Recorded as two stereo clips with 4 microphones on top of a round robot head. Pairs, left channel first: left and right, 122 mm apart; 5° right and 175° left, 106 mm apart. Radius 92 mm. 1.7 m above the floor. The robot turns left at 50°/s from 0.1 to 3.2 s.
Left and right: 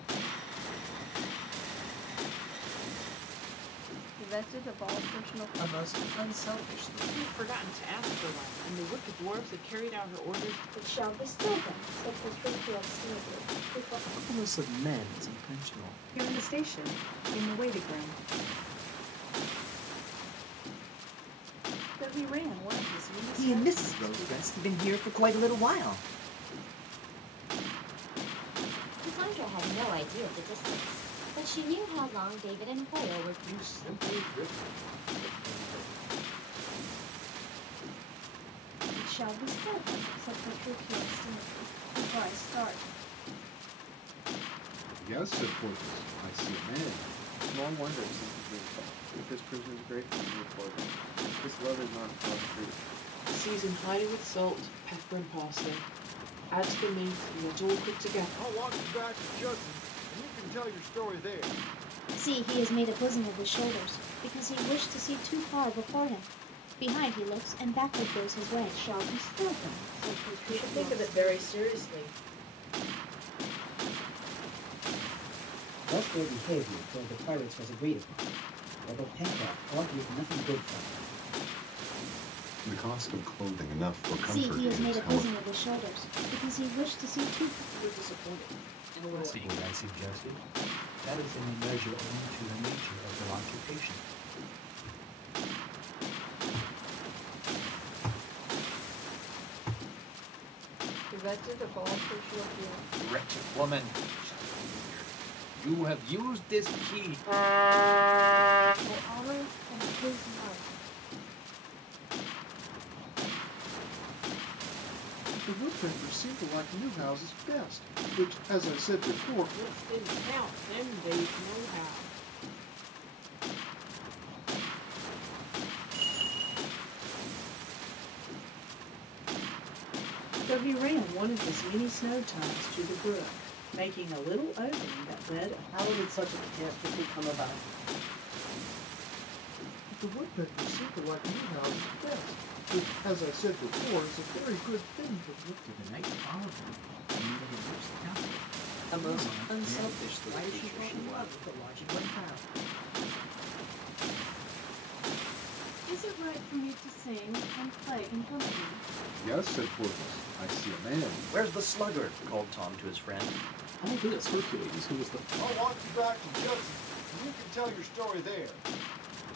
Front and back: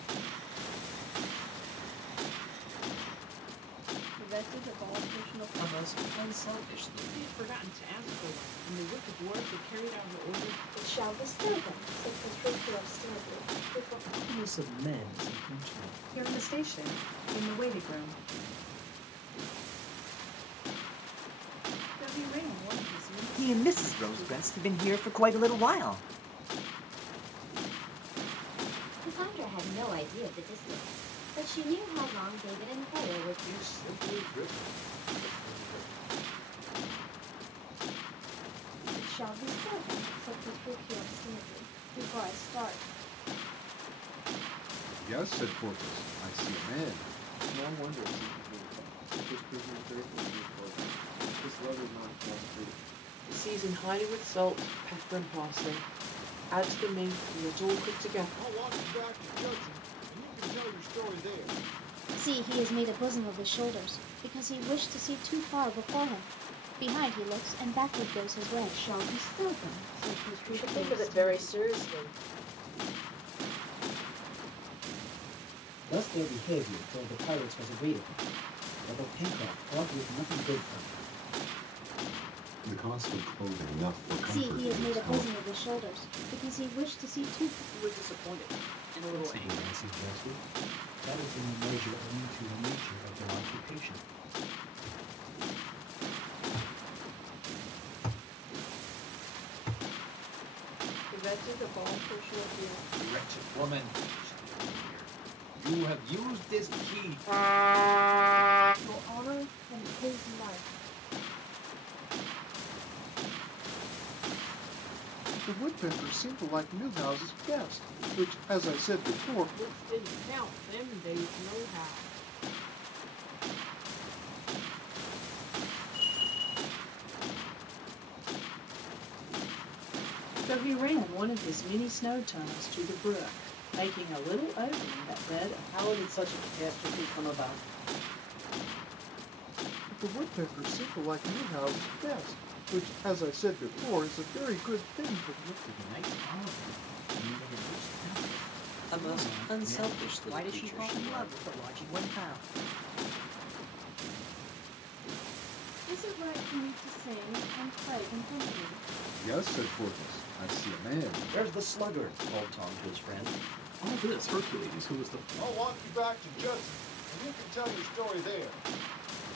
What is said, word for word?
He vested of all personal most unselfishly. He had forgotten to ask for one, and the wicked dwarf had carried out her orders. It shall bestow them, said Patroclus sadly, with what coolness of men is intentional. Here in the station, in the waiting room. Though he ran one of his units. He and Missus Rosecrest have been here for quite a little while. Cassandra had no idea of the distance, but she knew how long David and Hoyle were. You simply driven. It shall bestow them, said Petruchio obstinately, before I start. Yes, said Porthos. I see a man. Small wonder, since he came thought, if his prisoners graciously accord them. This love is not cost free. Season highly with salt, pepper, and parsley. Add to the meat and let all cook together. I'll walk you back to Judson, and you can tell your story there. See, he has made a bosom of his shoulders, because he wished to see too far before him. Behind he looks, and backward goes his way. It shall bestow them, said Petruchio. You should think of it very seriously. Thus their behavior toward the pirates was agreed upon, although Pencroft augured nothing good from it. The cost of clothing enough for comfort. See, he has made a bosom of his shoulders, because he wished to see too far. He was disappointed, and a little angry. That's what I suggested. That is in a measure owing to the nature of their occupation. Divested of all personal feeling. Wretched woman, shouted Bluebeard, you have used this key. Your honor and his life. The woodpeckers seem to like new houses best, which, as I said before, looks didn't count them days nohow. So he ran one of his many snow tunnels to the brook, making a little opening that led up. How did such a catastrophe come about? But the woodpeckers seem to like new houses best, which, as I said before, is a very good thing for the wood. So the knights followed him, and when they had reached the castle, a most unselfish little creature she was. Why did she fall in love with the lodging when found? Is it right for me to sing and play in company? Yes, said Porthos. I see a man. Where's the sluggard? Called Tom to his friend. All this Hercules, who was the... I'll walk you back to Judson, and you can tell your story there.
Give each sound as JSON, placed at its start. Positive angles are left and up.
{"t": 4.2, "sound": "a woman speaking", "azimuth_deg": 170, "distance_m": 0.6}
{"t": 5.6, "sound": "a man speaking", "azimuth_deg": 5, "distance_m": 1.9}
{"t": 7.1, "sound": "a woman speaking", "azimuth_deg": -170, "distance_m": 0.8}
{"t": 10.8, "sound": "a woman speaking", "azimuth_deg": 10, "distance_m": 1.7}
{"t": 14.1, "sound": "a man speaking", "azimuth_deg": -155, "distance_m": 0.7}
{"t": 16.1, "sound": "a woman speaking", "azimuth_deg": 50, "distance_m": 2.0}
{"t": 22.0, "sound": "a woman speaking", "azimuth_deg": -155, "distance_m": 1.1}
{"t": 23.4, "sound": "a man speaking", "azimuth_deg": 65, "distance_m": 0.6}
{"t": 29.0, "sound": "a woman speaking", "azimuth_deg": -135, "distance_m": 1.0}
{"t": 33.5, "sound": "a man speaking", "azimuth_deg": 10, "distance_m": 1.4}
{"t": 39.0, "sound": "a woman speaking", "azimuth_deg": -90, "distance_m": 0.8}
{"t": 45.0, "sound": "a man speaking", "azimuth_deg": 65, "distance_m": 0.8}
{"t": 47.5, "sound": "a man speaking", "azimuth_deg": -165, "distance_m": 0.6}
{"t": 53.3, "sound": "a woman speaking", "azimuth_deg": 95, "distance_m": 1.0}
{"t": 58.4, "sound": "a man speaking", "azimuth_deg": 165, "distance_m": 0.6}
{"t": 62.2, "sound": "a woman speaking", "azimuth_deg": 130, "distance_m": 0.7}
{"t": 68.6, "sound": "a woman speaking", "azimuth_deg": 20, "distance_m": 1.9}
{"t": 70.5, "sound": "a woman speaking", "azimuth_deg": 50, "distance_m": 1.5}
{"t": 75.9, "sound": "a man speaking", "azimuth_deg": 25, "distance_m": 1.8}
{"t": 82.7, "sound": "a man speaking", "azimuth_deg": -175, "distance_m": 1.0}
{"t": 84.2, "sound": "a woman speaking", "azimuth_deg": -100, "distance_m": 0.6}
{"t": 87.7, "sound": "a man speaking", "azimuth_deg": 105, "distance_m": 0.8}
{"t": 89.1, "sound": "a man speaking", "azimuth_deg": -160, "distance_m": 1.0}
{"t": 94.8, "sound": "a thud", "azimuth_deg": 15, "distance_m": 2.0}
{"t": 101.1, "sound": "a woman speaking", "azimuth_deg": 15, "distance_m": 1.3}
{"t": 103.0, "sound": "a man speaking", "azimuth_deg": -165, "distance_m": 0.7}
{"t": 107.3, "sound": "a trumpet", "azimuth_deg": 10, "distance_m": 1.3}
{"t": 108.8, "sound": "a woman speaking", "azimuth_deg": -5, "distance_m": 0.6}
{"t": 115.4, "sound": "a man speaking", "azimuth_deg": 65, "distance_m": 0.9}
{"t": 119.5, "sound": "a woman speaking", "azimuth_deg": -115, "distance_m": 1.0}
{"t": 125.9, "sound": "a bell", "azimuth_deg": -160, "distance_m": 1.1}
{"t": 130.5, "sound": "a woman speaking", "azimuth_deg": 45, "distance_m": 0.9}
{"t": 135.7, "sound": "a man speaking", "azimuth_deg": 5, "distance_m": 1.5}
{"t": 139.9, "sound": "a man speaking", "azimuth_deg": 80, "distance_m": 0.6}
{"t": 145.6, "sound": "a man speaking", "azimuth_deg": 0, "distance_m": 2.0}
{"t": 148.9, "sound": "a man speaking", "azimuth_deg": 25, "distance_m": 0.9}
{"t": 150.3, "sound": "a man speaking", "azimuth_deg": 80, "distance_m": 0.7}
{"t": 155.9, "sound": "a woman speaking", "azimuth_deg": 130, "distance_m": 0.9}
{"t": 159.2, "sound": "a man speaking", "azimuth_deg": 10, "distance_m": 0.6}
{"t": 161.3, "sound": "a man speaking", "azimuth_deg": -160, "distance_m": 1.0}
{"t": 163.8, "sound": "a man speaking", "azimuth_deg": 65, "distance_m": 1.4}
{"t": 165.4, "sound": "a man speaking", "azimuth_deg": 40, "distance_m": 1.9}